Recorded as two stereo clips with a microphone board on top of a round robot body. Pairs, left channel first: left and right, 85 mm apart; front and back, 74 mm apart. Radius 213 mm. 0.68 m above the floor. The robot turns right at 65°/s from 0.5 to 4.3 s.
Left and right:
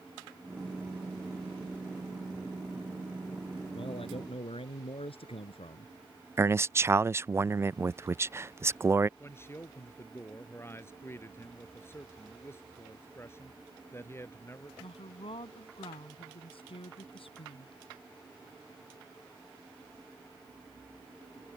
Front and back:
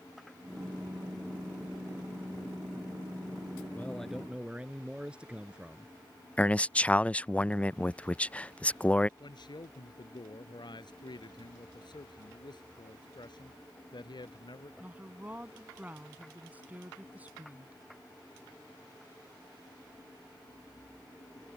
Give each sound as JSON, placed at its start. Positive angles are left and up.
{"t": 3.8, "sound": "a man speaking", "azimuth_deg": 65}
{"t": 6.4, "sound": "a man speaking", "azimuth_deg": -60}
{"t": 9.2, "sound": "a man speaking", "azimuth_deg": 25}
{"t": 14.8, "sound": "a woman speaking", "azimuth_deg": 105}